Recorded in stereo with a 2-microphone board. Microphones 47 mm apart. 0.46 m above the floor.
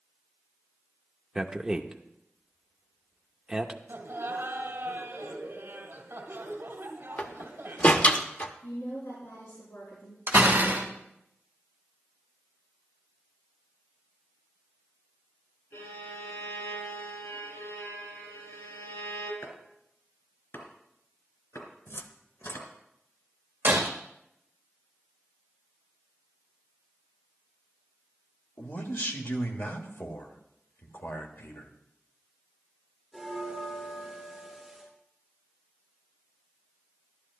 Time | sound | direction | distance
1.4 | a man speaking | 15° right (ahead or behind) | 0.7 m
3.9 | laughter | 65° right (ahead or behind) | 2 m
7.2 | a door slam | 35° left (ahead or behind) | 0.8 m
8.6 | a woman speaking | 65° left (ahead or behind) | 5 m
10.3 | a door slam | 55° right (ahead or behind) | 2.0 m
15.7 | a violin | 75° left (ahead or behind) | 3 m
19.4 | chopping | 65° left (ahead or behind) | 2.5 m
21.9 | a cupboard door | 60° left (ahead or behind) | 0.7 m
23.6 | breaking glass | 65° right (ahead or behind) | 1.9 m
28.6 | a man speaking | 55° left (ahead or behind) | 1.5 m
33.1 | a bell | centre (ahead or behind) | 6 m